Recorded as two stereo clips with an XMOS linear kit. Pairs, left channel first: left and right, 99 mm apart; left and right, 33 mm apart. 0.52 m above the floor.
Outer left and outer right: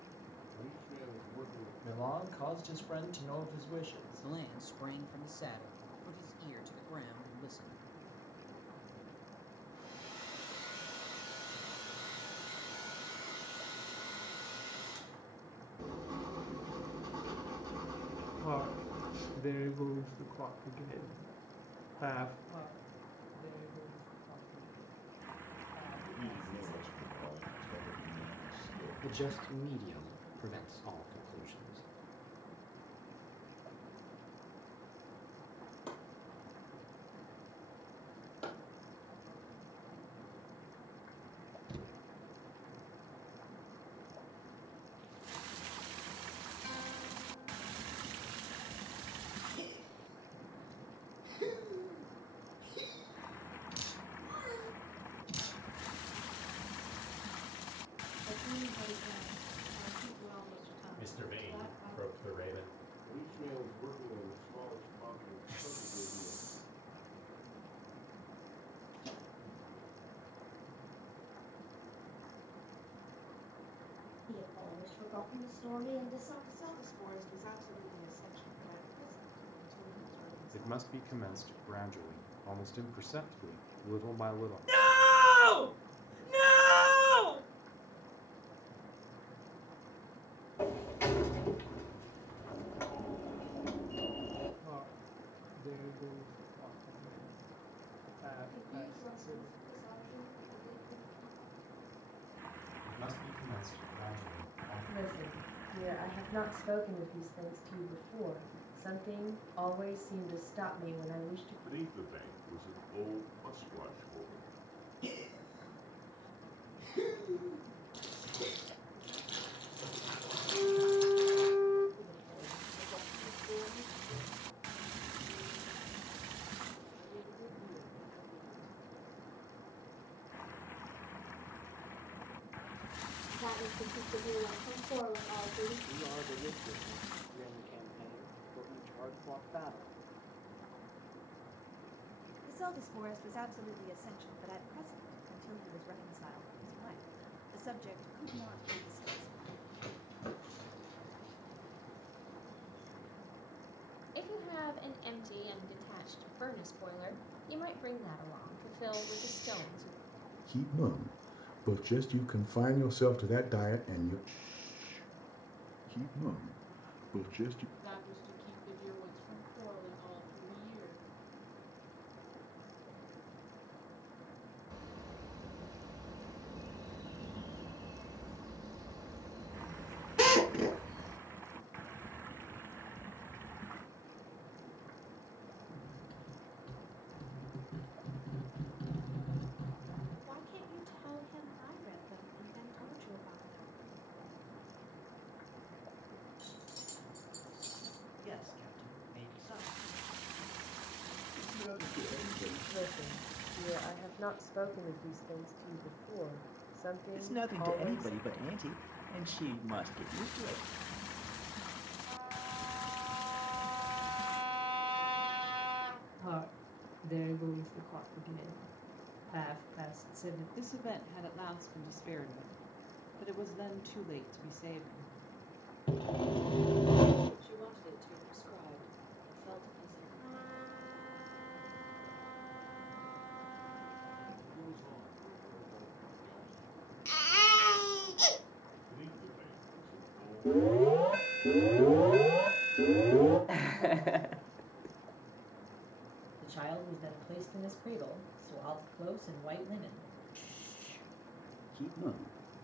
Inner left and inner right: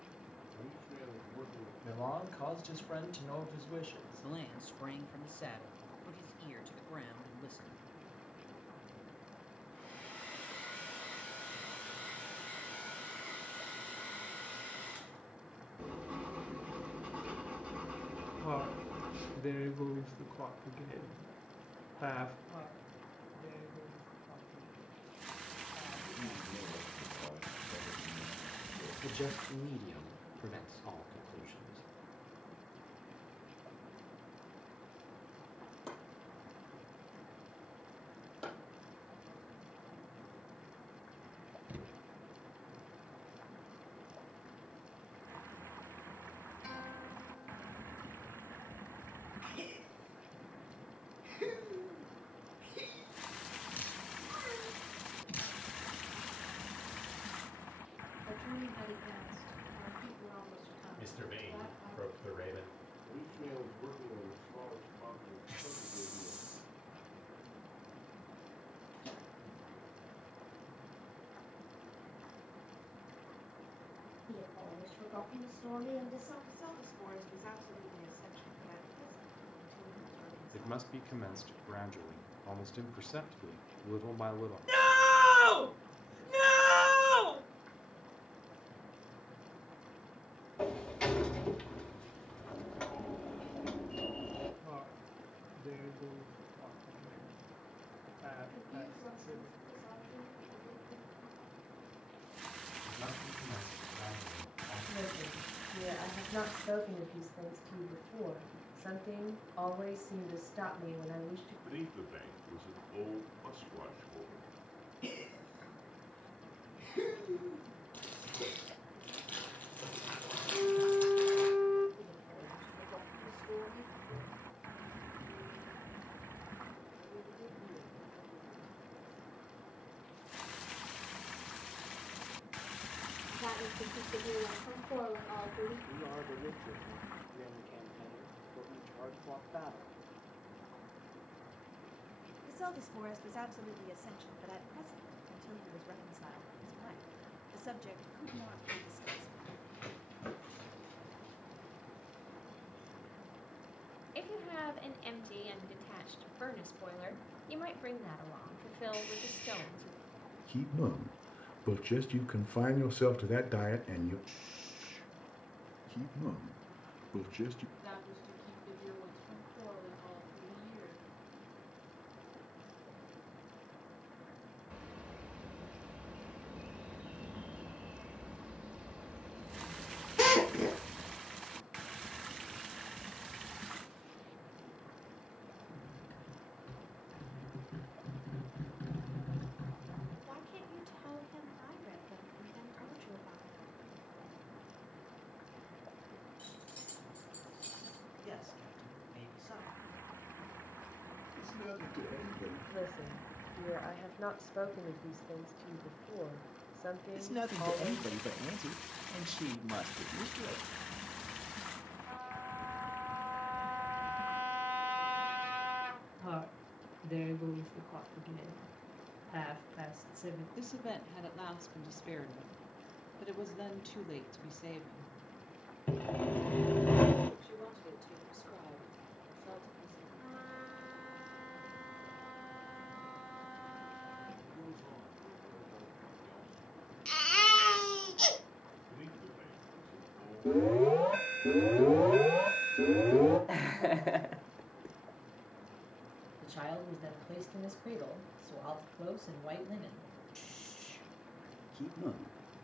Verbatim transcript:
Milan caused his friend to know of his wishes. Milan sprang from the saddle, put his ear to the ground, and listened. Hark, there goes the clock again. Half past. There goes the clock again. The just medium prevents all conclusions. Mister Vane, croaked the raven. Lucio is working on the smallest possible subdivision. He apologized for dropping the story and decided some of the stories was absolutely essential for that present. It must be commenced gradually, almost imperceptibly, little by little. No! No! Oh, there goes the clock again. Half past seven. It must be commenced gradually. Listen, dear, I have not spoken of these things to you before. Something always seemed to stop me when I wished to... Beneath the bank was an old musquash woman. That was the secret you're welcome for with Aldi. We are the richest ones, grinned Campaigner, for each hard-fought battle. The Saldus forest was absolutely essential, but at present, until he was reconciled with his wife, the subject could not be discussed. If you have an empty and detached furnace boiler, you might bring that along to fill with the stones. Keep mum. But just you confine yourself to that diet and you... Shh. Keep mum. But just you... That was to keep the Deerwoods from quarreling all through the year. Yes, Captain, maybe so. What's the matter to anybody? Listen, dear, I have not spoken of these things to you before. Something... It's nothing to always... anybody but Auntie, and she must get used to it. Hark, there goes the clock again. Half past seven. This event had at last been despaired of, but it was then too late to be saving. She wanted it to be prescribed, and felt it was everything. It goes on for a little while past. Beneath the bank was an old... The child was then placed in his cradle, swathed close in white linen. Shh. Keep mum.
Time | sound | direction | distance
0.5 | a man speaking | 25° left (ahead or behind) | 4.5 m
1.8 | a man speaking | 25° left (ahead or behind) | 1.6 m
4.2 | a man speaking | 40° left (ahead or behind) | 0.9 m
9.7 | a hair dryer | 40° left (ahead or behind) | 3.5 m
15.8 | writing | 40° right (ahead or behind) | 1.7 m
18.4 | a woman speaking | 20° left (ahead or behind) | 1.2 m
22.5 | a woman speaking | 35° left (ahead or behind) | 3 m
26.0 | a man speaking | 30° left (ahead or behind) | 6.5 m
29.0 | a man speaking | 25° left (ahead or behind) | 1.1 m
35.9 | chopping | 10° left (ahead or behind) | 3.5 m
41.7 | a thud | 50° right (ahead or behind) | 0.7 m
46.6 | a guitar | 15° right (ahead or behind) | 4 m
49.4 | a gasp | 50° right (ahead or behind) | 1.3 m
53.7 | dripping | 55° left (ahead or behind) | 1.9 m
58.2 | a woman speaking | 15° left (ahead or behind) | 4.5 m
61.0 | a man speaking | 30° left (ahead or behind) | 3.5 m
63.0 | a man speaking | 10° left (ahead or behind) | 4 m
65.5 | a hiss | 25° right (ahead or behind) | 1.6 m
68.9 | a microwave | 45° left (ahead or behind) | 6.5 m
74.3 | a woman speaking | centre (ahead or behind) | 2.5 m
76.5 | a woman speaking | 50° left (ahead or behind) | 2 m
80.5 | a man speaking | 25° left (ahead or behind) | 0.7 m
84.7 | a scream | 10° right (ahead or behind) | 1.3 m
90.6 | a sliding door | 25° left (ahead or behind) | 0.8 m
94.6 | a woman speaking | 40° right (ahead or behind) | 1.0 m
98.5 | a woman speaking | 45° left (ahead or behind) | 2.5 m
102.8 | a man speaking | 45° right (ahead or behind) | 3 m
104.9 | a woman speaking | 10° right (ahead or behind) | 4 m
111.7 | a man speaking | 35° right (ahead or behind) | 1.6 m
115.0 | a gasp | 45° left (ahead or behind) | 4.5 m
117.9 | crumpling | 50° left (ahead or behind) | 4 m
120.5 | a flute | 30° right (ahead or behind) | 0.8 m
122.0 | a woman speaking | 20° left (ahead or behind) | 7 m
123.9 | a toilet flushing | 5° right (ahead or behind) | 4.5 m
127.0 | a woman speaking | 20° left (ahead or behind) | 5.5 m
133.4 | a woman speaking | 35° left (ahead or behind) | 1.7 m
135.9 | a man speaking | 5° right (ahead or behind) | 1.0 m
142.5 | a woman speaking | 20° right (ahead or behind) | 0.7 m
148.3 | running footsteps | 50° left (ahead or behind) | 0.8 m
154.2 | a woman speaking | 40° left (ahead or behind) | 1.0 m
158.9 | a man speaking | 45° left (ahead or behind) | 1.1 m
164.3 | a man speaking | 15° right (ahead or behind) | 0.7 m
167.8 | a woman speaking | 30° left (ahead or behind) | 6.5 m
174.7 | a bird | 40° right (ahead or behind) | 0.8 m
180.2 | a drill | 10° right (ahead or behind) | 3.5 m
185.7 | cutlery clinking | 55° left (ahead or behind) | 2 m
190.3 | a woman speaking | 30° right (ahead or behind) | 1.9 m
196.4 | keys jangling | 40° left (ahead or behind) | 4 m
198.2 | a man speaking | 15° right (ahead or behind) | 2.5 m
201.4 | a man speaking | 15° left (ahead or behind) | 7.5 m
202.7 | a woman speaking | 25° left (ahead or behind) | 0.8 m
207.2 | a man speaking | 20° right (ahead or behind) | 0.7 m
212.1 | a trumpet | 65° right (ahead or behind) | 1.9 m
216.2 | a woman speaking | 30° right (ahead or behind) | 1.6 m
220.6 | a woman speaking | 20° left (ahead or behind) | 0.8 m
225.9 | sawing | 55° left (ahead or behind) | 0.7 m
227.4 | a woman speaking | 25° left (ahead or behind) | 7 m
230.1 | a flute | 10° right (ahead or behind) | 2.5 m
234.4 | a man speaking | 15° left (ahead or behind) | 3 m
237.1 | a baby crying | 25° left (ahead or behind) | 1.0 m
238.9 | a man speaking | 20° right (ahead or behind) | 2.5 m
240.4 | an alarm | 20° left (ahead or behind) | 6.5 m
243.5 | laughter | 5° left (ahead or behind) | 0.7 m
246.4 | a man speaking | 25° right (ahead or behind) | 3 m
250.3 | a man speaking | 15° left (ahead or behind) | 1.0 m